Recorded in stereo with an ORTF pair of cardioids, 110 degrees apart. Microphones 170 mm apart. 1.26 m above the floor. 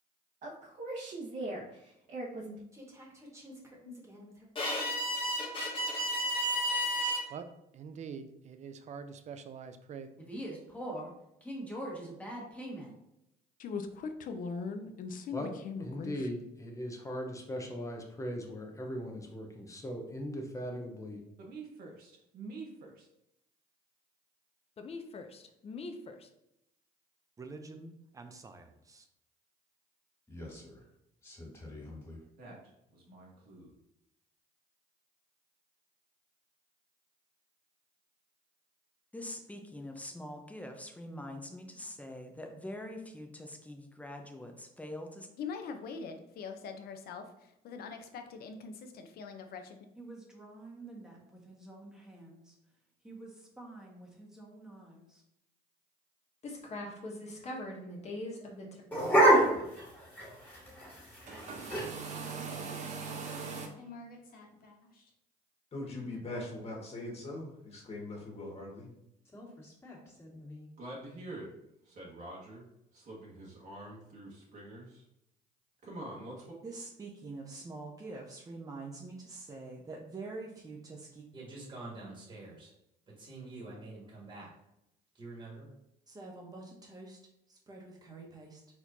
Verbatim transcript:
Of course she's there. Eric was... She attacked her chintz curtains again with her... But, indeed, it is hard to specialize praise. If he is poor, King George is a bad payman. She was quick to learn and soon but became a great... Indeed, it is hard to specialize praise where everyone is working so indefatigably. But me first, me first. But me first, me first. Religion and science. Yes, sir, said Teddy humbly. That was my clue. This speaking of small gifts reminds me to say that very few Tuskegee graduates fail to... He might have waited, Theo said to herself, with an unexpected, inconsistent feeling of wretchedness. He was drawing the net with his own hands. He was spying with his own eyes. This craft was discovered in the days of the... Ter- and Margaret sat abashed. Don't you be bashful about saying so, exclaimed Leffingwell heartily. Self-respect, said Marie. Glad to hear it, said Roger, slipping his arm through Springer's. Come on, let's... W- this speaking of small gifts reminds me to say that very few Tuskegee... He had just gone downstairs, but seeing you, I made him come back. Do you remember? Serve on buttered toast, spread with curry paste.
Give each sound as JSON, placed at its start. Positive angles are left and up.
{"t": 0.4, "sound": "a woman speaking", "azimuth_deg": -55, "distance_m": 1.3}
{"t": 2.7, "sound": "a woman speaking", "azimuth_deg": -15, "distance_m": 1.6}
{"t": 4.5, "sound": "a violin", "azimuth_deg": 35, "distance_m": 1.2}
{"t": 7.3, "sound": "a man speaking", "azimuth_deg": -45, "distance_m": 0.5}
{"t": 10.2, "sound": "a woman speaking", "azimuth_deg": 10, "distance_m": 1.7}
{"t": 13.6, "sound": "a woman speaking", "azimuth_deg": 55, "distance_m": 0.6}
{"t": 15.3, "sound": "a man speaking", "azimuth_deg": 20, "distance_m": 0.9}
{"t": 21.4, "sound": "a woman speaking", "azimuth_deg": -65, "distance_m": 1.1}
{"t": 24.8, "sound": "a woman speaking", "azimuth_deg": 35, "distance_m": 0.7}
{"t": 27.4, "sound": "a man speaking", "azimuth_deg": -20, "distance_m": 0.6}
{"t": 30.3, "sound": "a man speaking", "azimuth_deg": 15, "distance_m": 2.5}
{"t": 32.4, "sound": "a man speaking", "azimuth_deg": -65, "distance_m": 2.0}
{"t": 39.1, "sound": "a woman speaking", "azimuth_deg": 10, "distance_m": 0.7}
{"t": 45.4, "sound": "a woman speaking", "azimuth_deg": 65, "distance_m": 0.7}
{"t": 50.0, "sound": "a woman speaking", "azimuth_deg": -5, "distance_m": 1.4}
{"t": 56.4, "sound": "a woman speaking", "azimuth_deg": 40, "distance_m": 1.5}
{"t": 58.9, "sound": "a dog barking", "azimuth_deg": 10, "distance_m": 1.9}
{"t": 61.3, "sound": "a hair dryer", "azimuth_deg": -45, "distance_m": 0.9}
{"t": 63.8, "sound": "a woman speaking", "azimuth_deg": 60, "distance_m": 1.4}
{"t": 65.7, "sound": "a man speaking", "azimuth_deg": 35, "distance_m": 1.7}
{"t": 69.2, "sound": "a woman speaking", "azimuth_deg": 15, "distance_m": 1.9}
{"t": 70.8, "sound": "a man speaking", "azimuth_deg": -50, "distance_m": 1.4}
{"t": 76.6, "sound": "a woman speaking", "azimuth_deg": -20, "distance_m": 0.6}
{"t": 81.3, "sound": "a man speaking", "azimuth_deg": -30, "distance_m": 1.7}
{"t": 86.1, "sound": "a woman speaking", "azimuth_deg": -20, "distance_m": 1.4}